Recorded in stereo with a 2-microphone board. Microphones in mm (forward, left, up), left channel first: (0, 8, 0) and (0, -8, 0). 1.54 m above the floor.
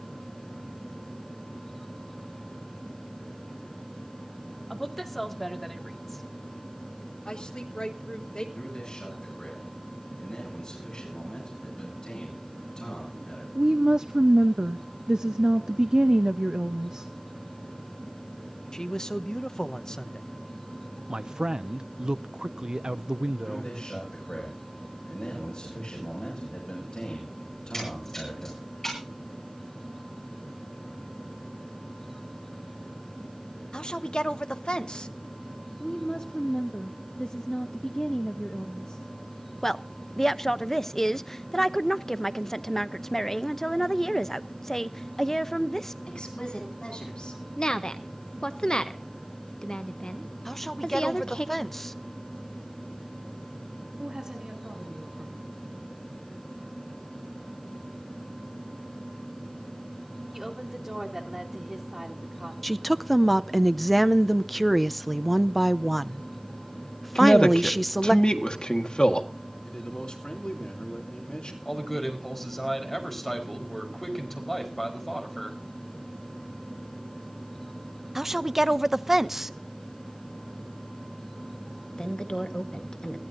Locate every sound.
4.7 s a woman speaking: 5° left (ahead or behind), 2 m
7.2 s a woman speaking: 70° left (ahead or behind), 3 m
8.6 s a man speaking: 45° left (ahead or behind), 8.5 m
13.6 s a woman speaking: 60° right (ahead or behind), 0.7 m
18.7 s a man speaking: 35° left (ahead or behind), 1.0 m
21.1 s a man speaking: 55° right (ahead or behind), 0.6 m
23.4 s a man speaking: 60° left (ahead or behind), 6.5 m
27.5 s a splash: 20° left (ahead or behind), 9.5 m
33.7 s a woman speaking: 70° left (ahead or behind), 1.1 m
35.8 s a woman speaking: 75° left (ahead or behind), 0.9 m
39.6 s a woman speaking: 30° left (ahead or behind), 0.7 m
46.1 s a woman speaking: 65° left (ahead or behind), 9.5 m
47.6 s a woman speaking: 50° left (ahead or behind), 0.9 m
50.5 s a woman speaking: 10° left (ahead or behind), 0.9 m
54.0 s a woman speaking: 50° right (ahead or behind), 8 m
60.3 s a woman speaking: 30° right (ahead or behind), 3.5 m
62.6 s a woman speaking: 5° right (ahead or behind), 0.6 m
67.2 s a man speaking: 80° left, 1.7 m
69.7 s a man speaking: 75° left (ahead or behind), 3 m
71.7 s a man speaking: 5° left (ahead or behind), 4.5 m
78.2 s a woman speaking: 10° right (ahead or behind), 0.6 m
82.0 s a woman speaking: 65° left (ahead or behind), 1.8 m